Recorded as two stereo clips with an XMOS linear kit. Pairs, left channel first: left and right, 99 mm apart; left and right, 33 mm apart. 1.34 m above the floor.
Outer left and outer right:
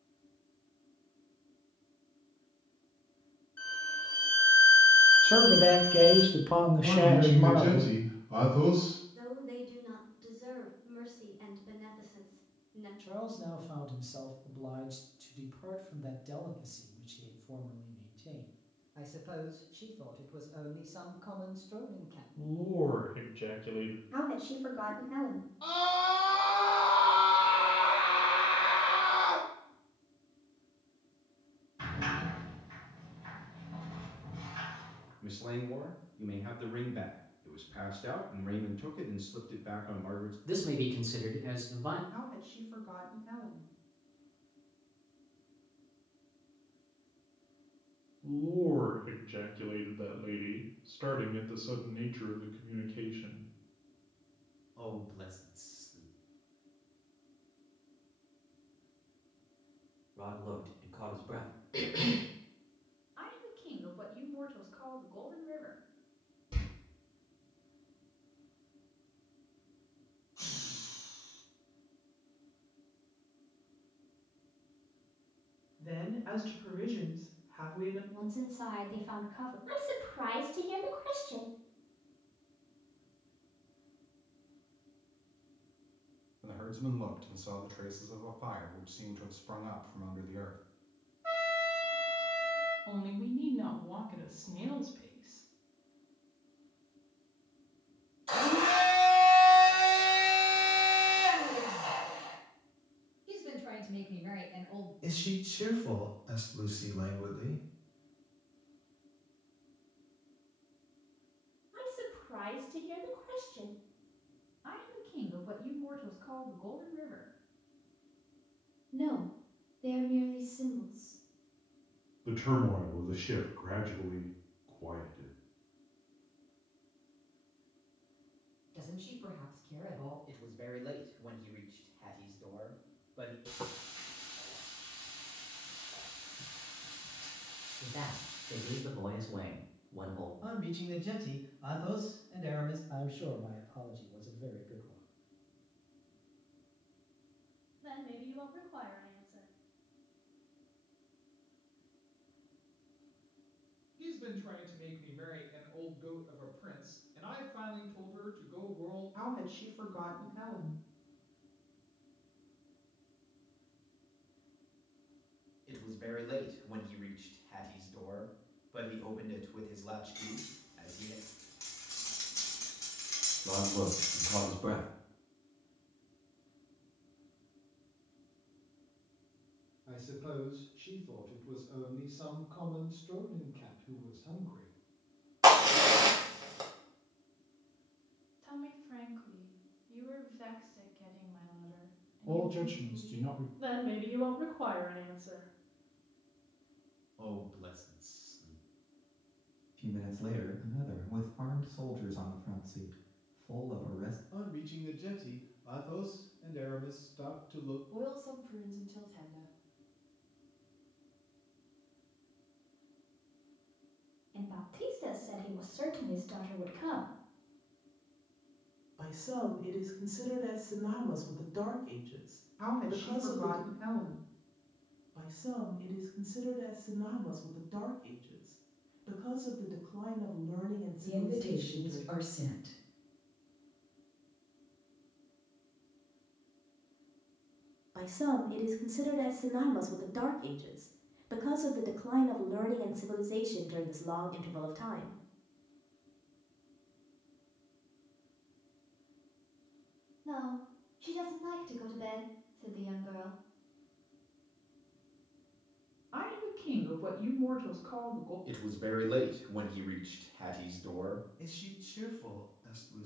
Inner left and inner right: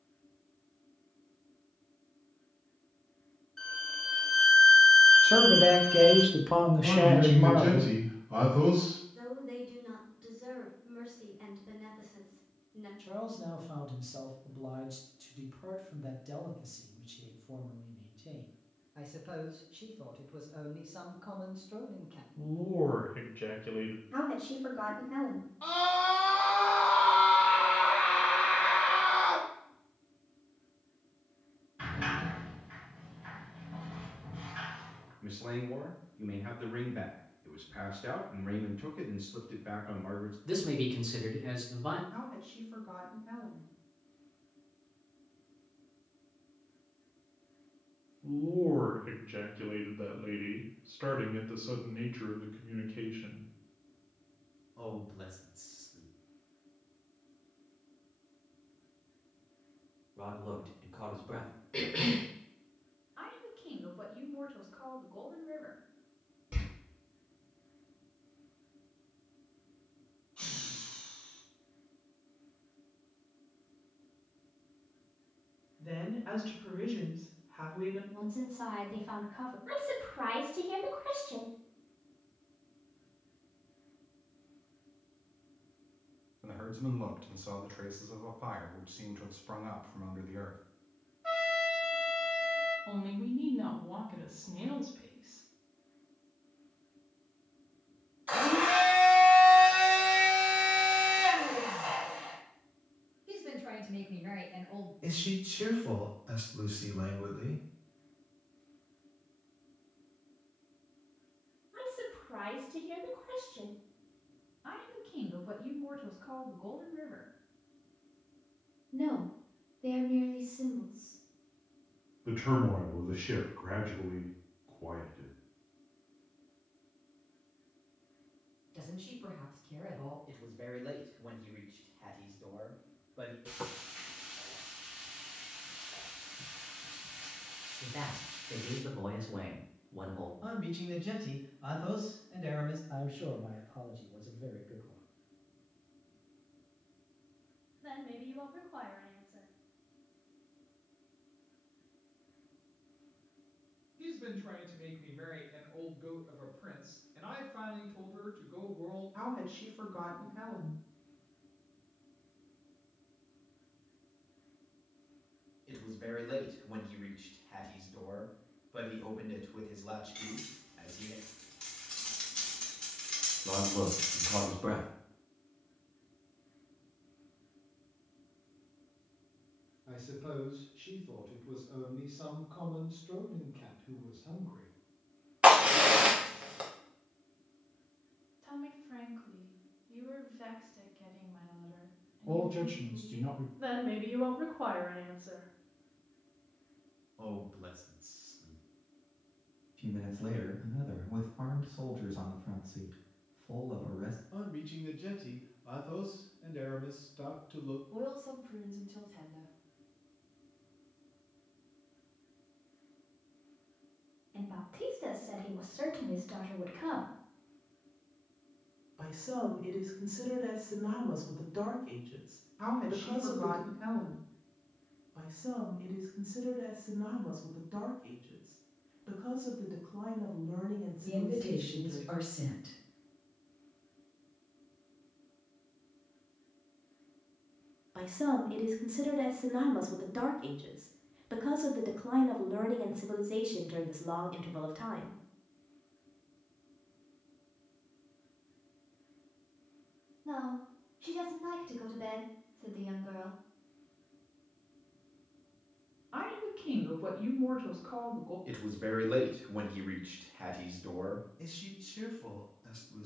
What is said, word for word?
Servadac gazed upon the shattered Luigi marble. Argenti, Athos. Though they do not deserve mercy and beneficence. No. Charles now found himself obliged to depart from that delicacy which he had formerly maintained. I suppose she thought it was only some common strolling captain. Lord, ejaculated. How had she forgotten Helen? Ah! Miss Langmore, you may have the ring back. It was passed out, and Raymond took it and slipped it back on Margaret's... This may be considered as the vi... How had she forgotten Helen? Lord, ejaculated that lady, starting at the sudden nature of the communication. Oh, pleasant sleep. Rod looked and caught his breath. I am the king of what you mortals call the Golden River. Then, as to provisions, have we enough? Once inside, they found cover. I'm surprised to hear the question. And the herdsman looked and saw the traces of a fire which seemed to have sprung up from under the earth. Only we need not walk at a snail's pace. He's been trying to make me marry an old... Is she cheerful? Asked Lucy languidly. I'm surprised to hear the question. I am the king of what you mortals call the Golden River. No, they are merely symbols. The turmoil of the ship gradually quieted. Doesn't she perhaps care at all? It was very late when he reached Hattie's door, but he... With that, they gave the boy his way. One whole... On reaching the jetty, Athos and Aramis... I am sure my apology was a very good one. Then maybe you won't require an answer. He's been trying to make me marry an old goat of a prince, and I finally told her to go whirl... How had she forgotten Helen? It was very late when he reached Hattie's door, but he opened it with his latchkey, as he had... Rod looked and caught his breath. I suppose she thought it was only some common strolling cat who was hungry. Tell me frankly, you were vexed at getting my letter. All judgments do not... Re then maybe you won't require an answer. Oh, pleasant sleep. A few minutes later, another, with armed soldiers on the front seat, full of arrest... On reaching the jetty, Athos and Aramis stopped to look... Boil some prunes until tender. And Baptista said he was certain his daughter would come. By some, it is considered as synonymous with the Dark Ages. How had she forgotten Helen? By some, it is considered as synonymous with the Dark Ages. Because of the decline of learning and civilization... The invitations are sent. By some, it is considered as synonymous with the Dark Ages, because of the decline of learning and civilization during this long interval of time. No, she doesn't like to go to bed, said the young girl. I am the king of what you mortals call the gold... It was very late when he reached Hattie's door. Is she cheerful? Asked Lucy.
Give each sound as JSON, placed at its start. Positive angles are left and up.
{"t": 3.6, "sound": "a violin", "side_deg": 15, "distance_m": 0.9}
{"t": 5.2, "sound": "a man speaking", "side_deg": 10, "distance_m": 0.5}
{"t": 6.8, "sound": "a man speaking", "side_deg": -75, "distance_m": 1.3}
{"t": 9.1, "sound": "a woman speaking", "side_deg": -45, "distance_m": 1.4}
{"t": 13.0, "sound": "a man speaking", "side_deg": 0, "distance_m": 0.5}
{"t": 18.9, "sound": "a man speaking", "side_deg": -30, "distance_m": 0.6}
{"t": 22.4, "sound": "a man speaking", "side_deg": 75, "distance_m": 0.5}
{"t": 24.1, "sound": "a woman speaking", "side_deg": 0, "distance_m": 0.7}
{"t": 25.6, "sound": "a scream", "side_deg": 55, "distance_m": 0.8}
{"t": 31.8, "sound": "a sliding door", "side_deg": -45, "distance_m": 1.4}
{"t": 35.2, "sound": "a man speaking", "side_deg": -55, "distance_m": 1.1}
{"t": 40.5, "sound": "a man speaking", "side_deg": -25, "distance_m": 0.6}
{"t": 42.1, "sound": "a woman speaking", "side_deg": -5, "distance_m": 1.1}
{"t": 48.2, "sound": "a man speaking", "side_deg": -60, "distance_m": 0.7}
{"t": 54.8, "sound": "a man speaking", "side_deg": 0, "distance_m": 1.1}
{"t": 60.2, "sound": "a man speaking", "side_deg": -25, "distance_m": 1.1}
{"t": 61.7, "sound": "a cough", "side_deg": 40, "distance_m": 0.6}
{"t": 63.2, "sound": "a woman speaking", "side_deg": -5, "distance_m": 1.0}
{"t": 66.5, "sound": "a door slam", "side_deg": -60, "distance_m": 1.0}
{"t": 70.4, "sound": "laughter", "side_deg": 30, "distance_m": 0.6}
{"t": 75.8, "sound": "a woman speaking", "side_deg": -10, "distance_m": 0.7}
{"t": 78.1, "sound": "a woman speaking", "side_deg": -85, "distance_m": 1.5}
{"t": 79.7, "sound": "a woman speaking", "side_deg": -75, "distance_m": 0.9}
{"t": 86.4, "sound": "a man speaking", "side_deg": -60, "distance_m": 0.5}
{"t": 91.2, "sound": "a trumpet", "side_deg": -25, "distance_m": 0.9}
{"t": 92.9, "sound": "a woman speaking", "side_deg": -15, "distance_m": 1.3}
{"t": 98.3, "sound": "a blender", "side_deg": -75, "distance_m": 1.6}
{"t": 103.3, "sound": "a woman speaking", "side_deg": -70, "distance_m": 1.2}
{"t": 105.0, "sound": "a man speaking", "side_deg": -80, "distance_m": 1.3}
{"t": 111.7, "sound": "a woman speaking", "side_deg": -15, "distance_m": 0.8}
{"t": 114.6, "sound": "a woman speaking", "side_deg": -30, "distance_m": 1.6}
{"t": 118.9, "sound": "a woman speaking", "side_deg": -75, "distance_m": 1.2}
{"t": 122.2, "sound": "a man speaking", "side_deg": -80, "distance_m": 1.6}
{"t": 128.7, "sound": "a woman speaking", "side_deg": -25, "distance_m": 1.6}
{"t": 130.3, "sound": "a man speaking", "side_deg": -65, "distance_m": 1.3}
{"t": 133.4, "sound": "frying", "side_deg": -55, "distance_m": 1.0}
{"t": 137.8, "sound": "a man speaking", "side_deg": -45, "distance_m": 0.8}
{"t": 140.4, "sound": "a man speaking", "side_deg": -30, "distance_m": 1.7}
{"t": 142.9, "sound": "a man speaking", "side_deg": -35, "distance_m": 1.6}
{"t": 147.8, "sound": "a woman speaking", "side_deg": -90, "distance_m": 1.5}
{"t": 154.0, "sound": "a woman speaking", "side_deg": -70, "distance_m": 0.9}
{"t": 159.1, "sound": "a woman speaking", "side_deg": -80, "distance_m": 1.5}
{"t": 165.7, "sound": "a man speaking", "side_deg": 0, "distance_m": 0.9}
{"t": 170.2, "sound": "cutlery clinking", "side_deg": 30, "distance_m": 0.6}
{"t": 173.4, "sound": "a man speaking", "side_deg": -70, "distance_m": 0.6}
{"t": 179.9, "sound": "a man speaking", "side_deg": -25, "distance_m": 0.7}
{"t": 185.4, "sound": "a crack", "side_deg": -40, "distance_m": 0.5}
{"t": 188.4, "sound": "a woman speaking", "side_deg": -10, "distance_m": 1.0}
{"t": 192.3, "sound": "a man speaking", "side_deg": -90, "distance_m": 1.6}
{"t": 193.6, "sound": "a woman speaking", "side_deg": -75, "distance_m": 0.7}
{"t": 197.2, "sound": "a man speaking", "side_deg": -75, "distance_m": 0.7}
{"t": 199.8, "sound": "a man speaking", "side_deg": -30, "distance_m": 1.6}
{"t": 204.3, "sound": "a man speaking", "side_deg": 35, "distance_m": 0.9}
{"t": 207.9, "sound": "a woman speaking", "side_deg": -80, "distance_m": 1.0}
{"t": 214.3, "sound": "a woman speaking", "side_deg": -65, "distance_m": 1.0}
{"t": 219.0, "sound": "a woman speaking", "side_deg": -30, "distance_m": 1.2}
{"t": 222.6, "sound": "a woman speaking", "side_deg": 0, "distance_m": 0.9}
{"t": 225.2, "sound": "a woman speaking", "side_deg": -65, "distance_m": 0.7}
{"t": 231.0, "sound": "a woman speaking", "side_deg": -35, "distance_m": 1.4}
{"t": 237.9, "sound": "a woman speaking", "side_deg": -35, "distance_m": 0.6}
{"t": 250.2, "sound": "a woman speaking", "side_deg": -70, "distance_m": 1.4}
{"t": 256.1, "sound": "a woman speaking", "side_deg": -35, "distance_m": 0.8}
{"t": 258.5, "sound": "a man speaking", "side_deg": -60, "distance_m": 0.6}
{"t": 261.4, "sound": "a man speaking", "side_deg": 20, "distance_m": 0.7}